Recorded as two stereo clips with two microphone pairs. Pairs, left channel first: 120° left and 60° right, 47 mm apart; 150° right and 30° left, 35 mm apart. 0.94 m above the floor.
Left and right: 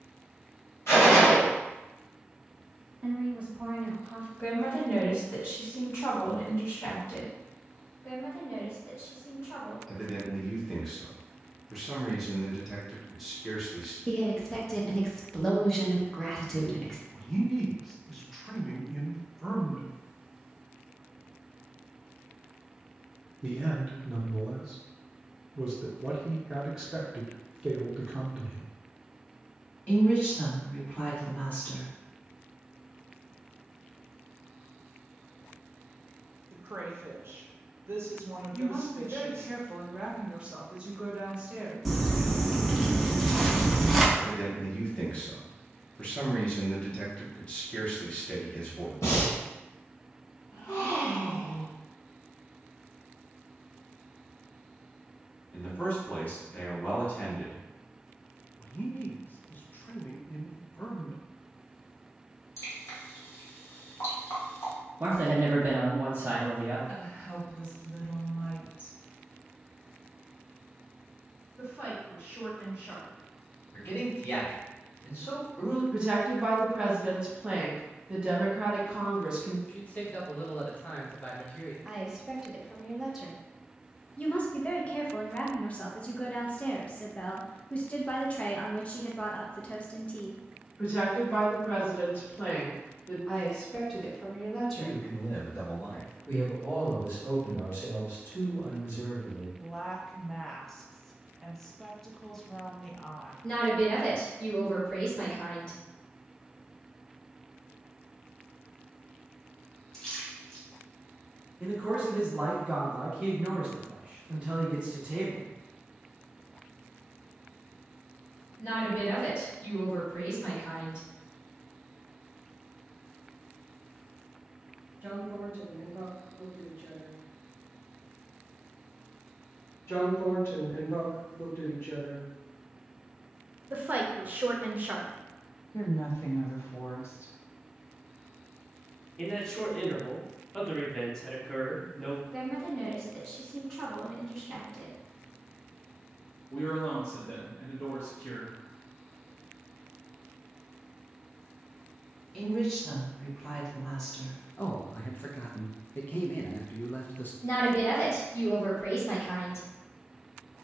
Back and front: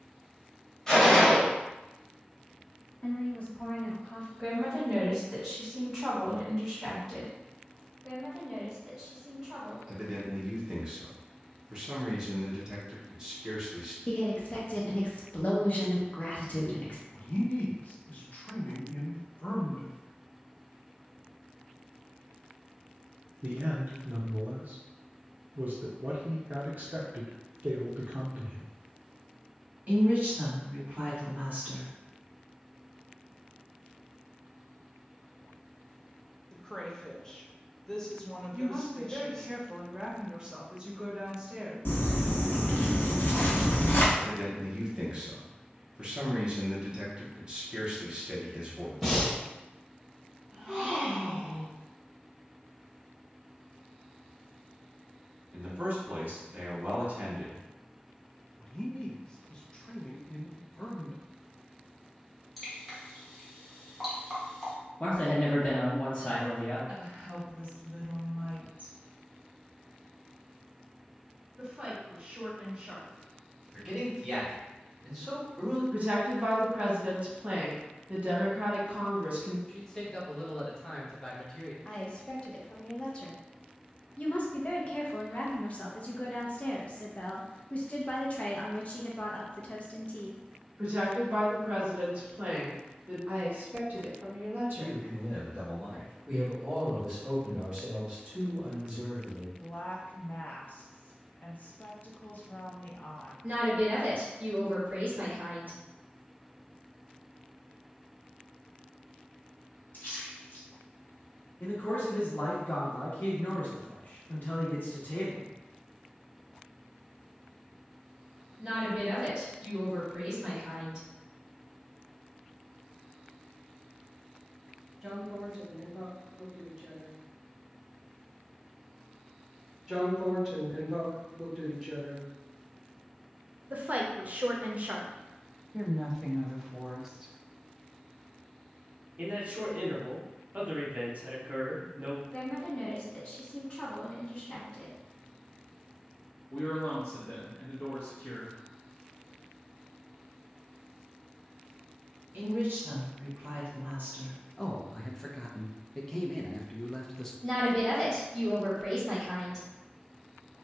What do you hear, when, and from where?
0.9 s a gunshot: 135° left, 1.1 m
3.0 s a woman speaking: 110° right, 0.7 m
4.4 s a woman speaking: 100° left, 1.8 m
8.0 s a woman speaking: 100° left, 1.7 m
9.9 s a man speaking: 25° left, 0.9 m
14.1 s a woman speaking: 160° right, 0.7 m
17.1 s a man speaking: 145° right, 0.8 m
23.4 s a man speaking: 20° left, 0.6 m
29.9 s a woman speaking: 70° left, 1.5 m
36.5 s a woman speaking: 75° right, 0.6 m
38.5 s a woman speaking: 15° right, 0.8 m
41.9 s crumpling: 145° right, 0.6 m
44.1 s a man speaking: 70° left, 0.9 m
49.0 s breathing: 120° left, 1.3 m
50.5 s a gasp: 110° left, 1.7 m
55.5 s a man speaking: 65° left, 1.1 m
58.6 s a man speaking: 150° left, 0.6 m
62.6 s dripping: 120° left, 1.1 m
65.0 s a man speaking: 100° right, 0.6 m
66.9 s a woman speaking: 75° left, 1.5 m
71.6 s a woman speaking: 90° left, 1.7 m
73.7 s a man speaking: 105° left, 1.6 m
75.9 s a woman speaking: straight ahead, 1.0 m
79.7 s a man speaking: 150° left, 0.7 m
81.8 s a woman speaking: 125° right, 0.6 m
84.2 s a woman speaking: 175° left, 0.5 m
90.8 s a woman speaking: 70° left, 1.4 m
93.3 s a woman speaking: 40° left, 1.6 m
94.8 s a man speaking: 100° left, 0.8 m
96.3 s a man speaking: 110° left, 1.5 m
99.6 s a woman speaking: 155° right, 0.6 m
103.4 s a woman speaking: 55° left, 1.4 m
109.9 s a splash: 170° right, 1.3 m
111.6 s a man speaking: 130° right, 0.7 m
118.6 s a woman speaking: 105° left, 1.6 m
125.0 s a woman speaking: 45° right, 0.9 m
129.9 s a woman speaking: 110° left, 1.6 m
133.7 s a woman speaking: 10° right, 0.5 m
135.7 s a woman speaking: 110° left, 0.7 m
139.2 s a man speaking: 45° left, 0.7 m
142.3 s a woman speaking: 170° right, 0.8 m
146.5 s a man speaking: 170° left, 0.8 m
152.3 s a woman speaking: 40° left, 1.5 m
154.6 s a man speaking: 130° left, 0.5 m
157.4 s a woman speaking: 110° left, 1.2 m